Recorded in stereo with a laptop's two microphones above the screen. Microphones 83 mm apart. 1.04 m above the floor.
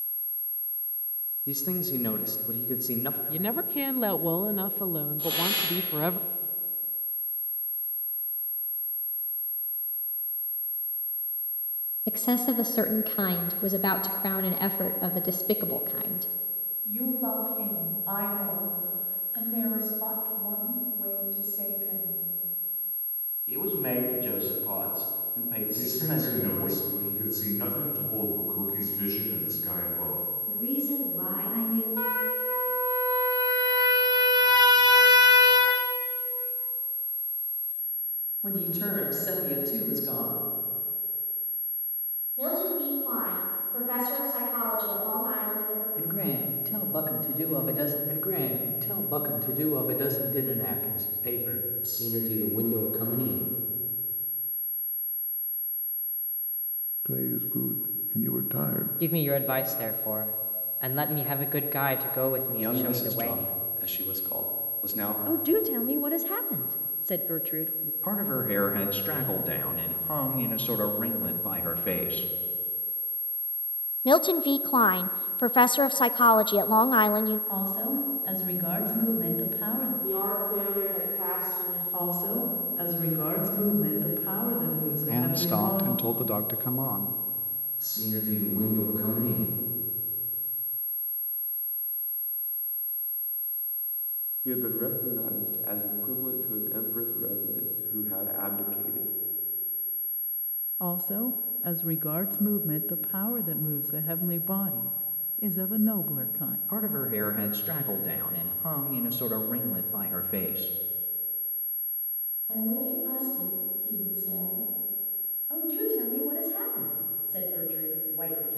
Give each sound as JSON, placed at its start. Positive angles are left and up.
{"t": 1.5, "sound": "a man speaking", "side_deg": 55, "distance_m": 1.3}
{"t": 3.3, "sound": "a woman speaking", "side_deg": -15, "distance_m": 0.6}
{"t": 5.2, "sound": "a hiss", "side_deg": -85, "distance_m": 8.5}
{"t": 12.1, "sound": "a woman speaking", "side_deg": 60, "distance_m": 0.7}
{"t": 16.9, "sound": "a woman speaking", "side_deg": -25, "distance_m": 8.0}
{"t": 23.5, "sound": "a man speaking", "side_deg": -20, "distance_m": 6.0}
{"t": 25.8, "sound": "a man speaking", "side_deg": 40, "distance_m": 7.5}
{"t": 30.5, "sound": "a woman speaking", "side_deg": -10, "distance_m": 9.0}
{"t": 32.0, "sound": "a trumpet", "side_deg": -60, "distance_m": 3.5}
{"t": 38.4, "sound": "a woman speaking", "side_deg": 5, "distance_m": 6.5}
{"t": 42.4, "sound": "a woman speaking", "side_deg": -85, "distance_m": 5.0}
{"t": 46.0, "sound": "a man speaking", "side_deg": 35, "distance_m": 2.5}
{"t": 48.1, "sound": "a man speaking", "side_deg": 35, "distance_m": 3.5}
{"t": 51.8, "sound": "a man speaking", "side_deg": -85, "distance_m": 2.5}
{"t": 57.0, "sound": "a man speaking", "side_deg": -35, "distance_m": 0.7}
{"t": 59.0, "sound": "a man speaking", "side_deg": -5, "distance_m": 0.8}
{"t": 62.6, "sound": "a man speaking", "side_deg": 0, "distance_m": 2.5}
{"t": 65.3, "sound": "a woman speaking", "side_deg": -10, "distance_m": 0.7}
{"t": 68.0, "sound": "a man speaking", "side_deg": 15, "distance_m": 1.8}
{"t": 74.0, "sound": "a woman speaking", "side_deg": 75, "distance_m": 0.7}
{"t": 77.5, "sound": "a woman speaking", "side_deg": -10, "distance_m": 6.5}
{"t": 80.0, "sound": "a woman speaking", "side_deg": -70, "distance_m": 3.5}
{"t": 81.9, "sound": "a woman speaking", "side_deg": 30, "distance_m": 4.0}
{"t": 85.1, "sound": "a man speaking", "side_deg": 20, "distance_m": 0.9}
{"t": 87.8, "sound": "a man speaking", "side_deg": 50, "distance_m": 9.0}
{"t": 94.5, "sound": "a man speaking", "side_deg": 25, "distance_m": 1.8}
{"t": 100.8, "sound": "a woman speaking", "side_deg": -25, "distance_m": 0.6}
{"t": 106.7, "sound": "a man speaking", "side_deg": -30, "distance_m": 1.2}
{"t": 112.5, "sound": "a woman speaking", "side_deg": -80, "distance_m": 10.0}
{"t": 115.5, "sound": "a woman speaking", "side_deg": -25, "distance_m": 8.0}